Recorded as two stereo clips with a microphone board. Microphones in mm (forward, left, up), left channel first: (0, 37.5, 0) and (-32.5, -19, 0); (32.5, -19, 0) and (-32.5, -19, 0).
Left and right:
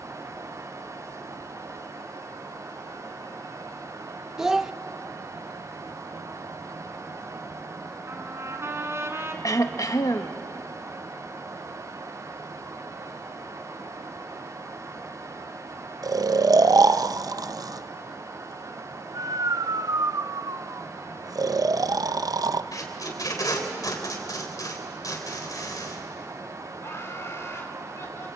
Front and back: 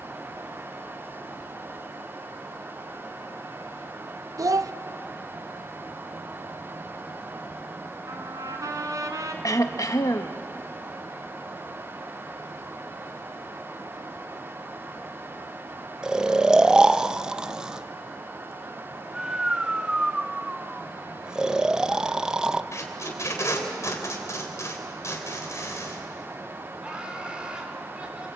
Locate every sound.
4.4 s a child speaking: 160° left, 0.6 m
8.1 s a trumpet: 160° right, 2 m
9.4 s throat clearing: 30° left, 0.9 m
16.0 s snoring: 100° right, 0.5 m
22.7 s tape being pulled: 40° left, 3 m
26.8 s laughter: 105° left, 4 m